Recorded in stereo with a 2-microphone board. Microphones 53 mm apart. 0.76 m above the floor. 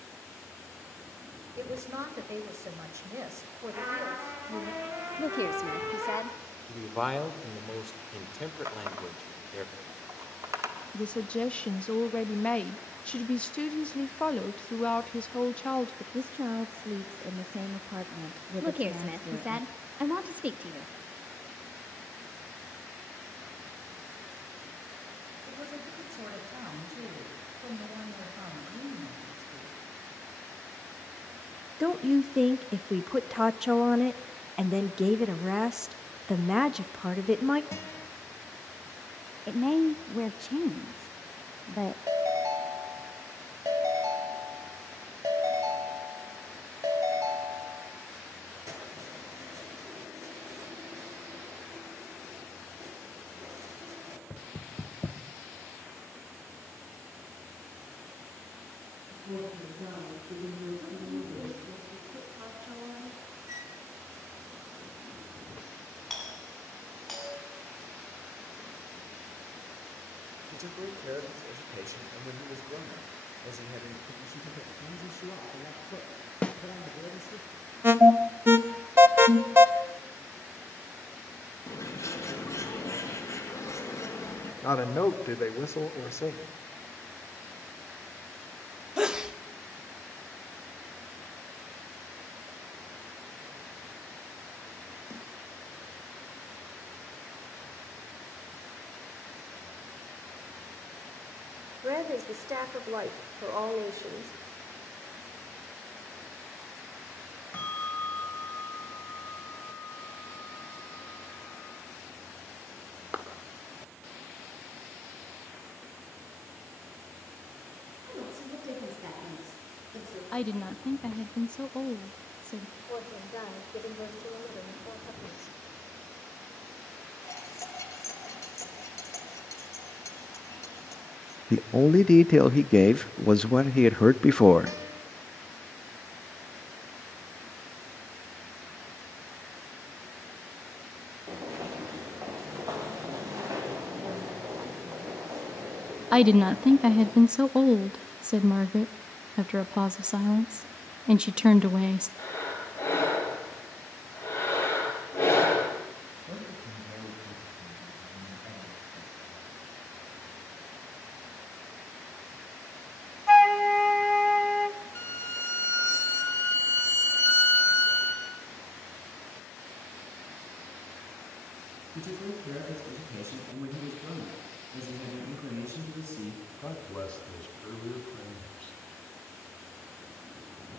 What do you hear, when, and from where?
1.6 s a woman speaking: 60° right (ahead or behind), 3.5 m
3.7 s a trumpet: 50° right (ahead or behind), 7 m
5.2 s a woman speaking: 65° left (ahead or behind), 1.5 m
6.7 s a man speaking: centre (ahead or behind), 2.5 m
8.7 s a running tap: 65° right (ahead or behind), 2.5 m
10.9 s a woman speaking: 20° left (ahead or behind), 0.9 m
16.1 s a woman speaking: 45° right (ahead or behind), 1.1 m
18.6 s a woman speaking: 25° right (ahead or behind), 1.3 m
25.5 s a woman speaking: 70° right (ahead or behind), 4.5 m
31.8 s a woman speaking: 10° right (ahead or behind), 1.0 m
37.7 s a guitar: 50° left (ahead or behind), 3.5 m
39.5 s a woman speaking: 5° left (ahead or behind), 0.8 m
42.1 s a ringtone: 85° right, 3 m
48.7 s keys jangling: 70° right (ahead or behind), 9.5 m
54.3 s knocking: 10° left (ahead or behind), 1.5 m
59.1 s a woman speaking: 80° right, 9 m
60.8 s a woman speaking: 50° right (ahead or behind), 8.5 m
63.5 s a squeak: 70° right (ahead or behind), 1.9 m
66.1 s a doorbell: 5° left (ahead or behind), 9.5 m
70.5 s a man speaking: 70° right (ahead or behind), 3.5 m
74.1 s a man speaking: 50° left (ahead or behind), 8.5 m
76.4 s a snare drum: 20° left (ahead or behind), 0.8 m
77.8 s an alarm: 45° right (ahead or behind), 1.6 m
81.7 s a bird: 60° left (ahead or behind), 6.5 m
84.6 s a man speaking: 55° left (ahead or behind), 2 m
89.0 s a sneeze: 15° right (ahead or behind), 1.5 m
95.1 s a snare drum: 45° right (ahead or behind), 8.5 m
101.8 s a woman speaking: 75° right (ahead or behind), 2 m
107.5 s a bell: 30° left (ahead or behind), 2.5 m
113.1 s a clap: 30° right (ahead or behind), 2.5 m
118.0 s a woman speaking: 80° right, 9 m
120.3 s a woman speaking: 20° left (ahead or behind), 1.1 m
122.8 s a woman speaking: 70° left (ahead or behind), 4 m
127.2 s cutlery clinking: 60° left (ahead or behind), 7.5 m
131.5 s a man speaking: 15° left (ahead or behind), 0.6 m
134.7 s a guitar: 75° right (ahead or behind), 1.6 m
141.3 s footsteps: 70° right (ahead or behind), 6.5 m
146.1 s a woman speaking: 20° right (ahead or behind), 0.8 m
152.2 s breathing: 40° left (ahead or behind), 9 m
156.3 s a man speaking: 80° right, 5 m
163.3 s a flute: 5° right (ahead or behind), 1.3 m
164.9 s a violin: 45° left (ahead or behind), 4.5 m
171.9 s a man speaking: 55° right (ahead or behind), 7 m
176.6 s a man speaking: 20° left (ahead or behind), 6 m